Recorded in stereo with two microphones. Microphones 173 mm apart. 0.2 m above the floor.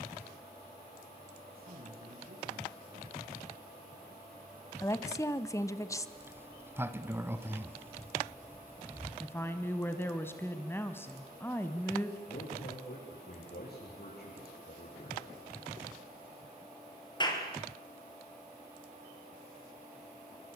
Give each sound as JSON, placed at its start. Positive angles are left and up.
{"t": 1.6, "sound": "a man speaking", "side_deg": -70, "distance_m": 5.5}
{"t": 4.8, "sound": "a woman speaking", "side_deg": 20, "distance_m": 1.1}
{"t": 6.2, "sound": "a sliding door", "side_deg": -15, "distance_m": 1.1}
{"t": 9.2, "sound": "a woman speaking", "side_deg": 15, "distance_m": 1.3}
{"t": 12.3, "sound": "a man speaking", "side_deg": 80, "distance_m": 8.0}
{"t": 17.2, "sound": "a clap", "side_deg": 25, "distance_m": 4.0}